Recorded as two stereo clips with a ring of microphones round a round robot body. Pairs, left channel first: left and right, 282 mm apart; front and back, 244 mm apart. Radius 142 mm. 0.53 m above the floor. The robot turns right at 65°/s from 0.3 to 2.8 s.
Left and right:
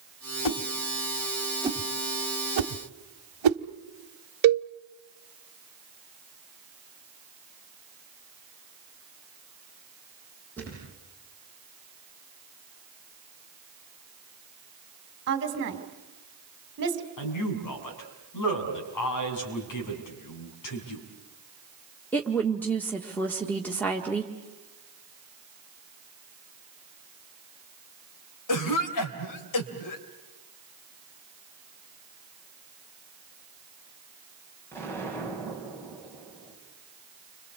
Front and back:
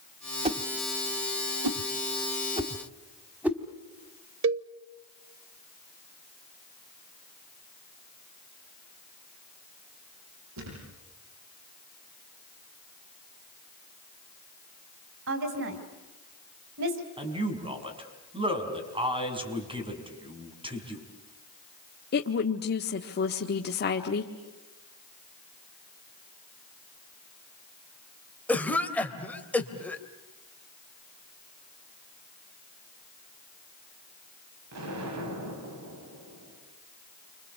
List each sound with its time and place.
0.5 s a whoosh: 115° left, 1.1 m; by 3.6 s 95° right, 1.1 m
4.4 s a cowbell: 130° right, 0.7 m
10.6 s a thud: 175° left, 8 m
15.3 s a woman speaking: 140° right, 3 m
17.2 s a man speaking: 110° left, 5 m
22.1 s a woman speaking: 10° left, 1.4 m
28.5 s a cough: 85° left, 2.5 m
34.7 s an explosion: 170° left, 4.5 m